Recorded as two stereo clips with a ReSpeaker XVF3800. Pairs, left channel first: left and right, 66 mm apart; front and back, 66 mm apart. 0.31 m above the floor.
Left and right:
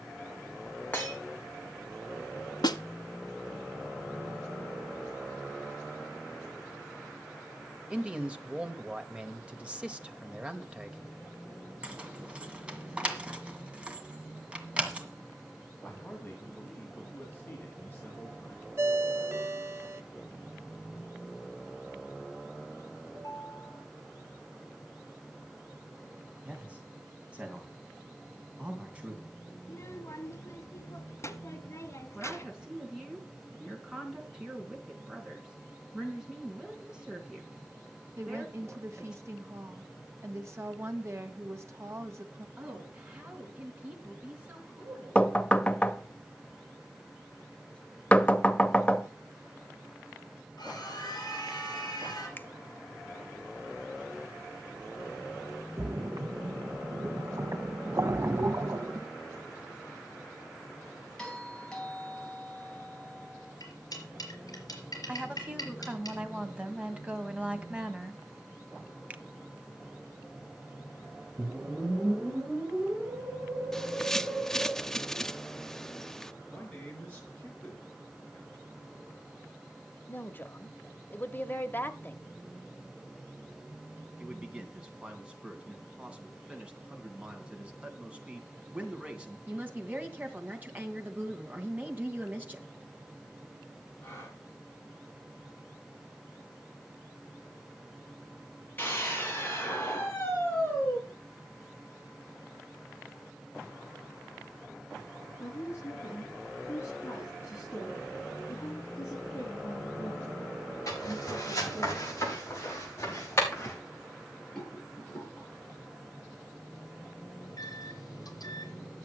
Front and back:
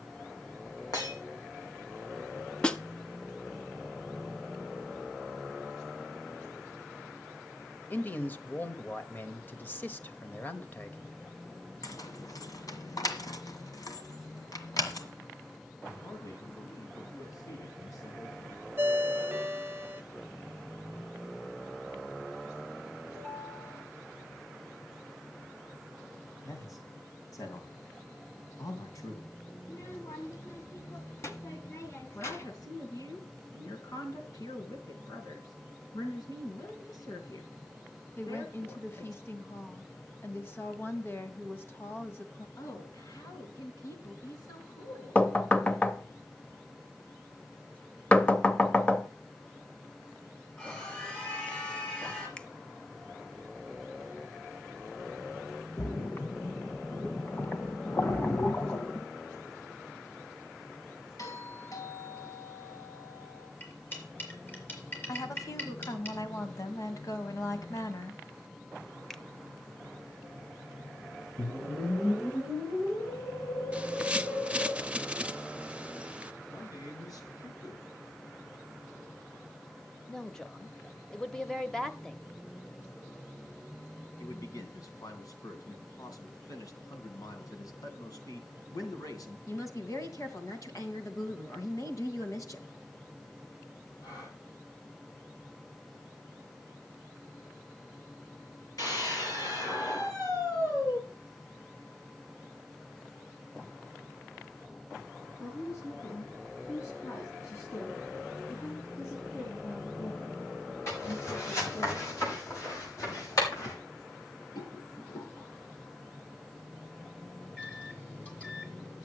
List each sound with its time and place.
0.9 s breaking glass: 20° left, 4.5 m
2.6 s a snare drum: 75° left, 0.7 m
7.9 s a man speaking: 30° right, 1.1 m
11.8 s keys jangling: 20° right, 1.9 m
15.8 s a man speaking: 25° left, 2 m
18.8 s a ringtone: 130° right, 0.7 m
23.1 s a ringtone: 55° left, 5 m
26.4 s a man speaking: 20° right, 3 m
29.6 s a child speaking: 40° left, 1.9 m
32.1 s a woman speaking: 10° right, 3.5 m
38.2 s a woman speaking: 50° right, 1.7 m
42.6 s a woman speaking: 25° right, 3.5 m
45.1 s knocking: 40° left, 0.7 m
50.6 s a scream: 70° left, 5.5 m
52.4 s a finger snap: 60° left, 0.7 m
55.8 s a splash: 55° right, 1.3 m
61.2 s a doorbell: 10° left, 3.5 m
63.6 s cutlery clinking: 60° left, 4 m
65.1 s a woman speaking: 20° right, 1.8 m
69.1 s a finger snap: 70° right, 0.7 m
71.4 s a whoosh: 35° right, 4 m
73.7 s a bird: 155° left, 0.5 m
76.5 s a man speaking: 20° left, 5 m
80.1 s a woman speaking: 70° left, 1.0 m
84.2 s a man speaking: 15° right, 2.5 m
89.5 s a woman speaking: 30° right, 2.5 m
94.0 s a gasp: 30° left, 6 m
98.8 s a scream: 25° left, 7.5 m
105.4 s a woman speaking: 40° left, 4 m
110.9 s footsteps: 45° left, 7.5 m; by 113.8 s 35° left, 9 m
114.5 s a rattle: 10° left, 6.5 m
117.4 s a microwave: 70° left, 3 m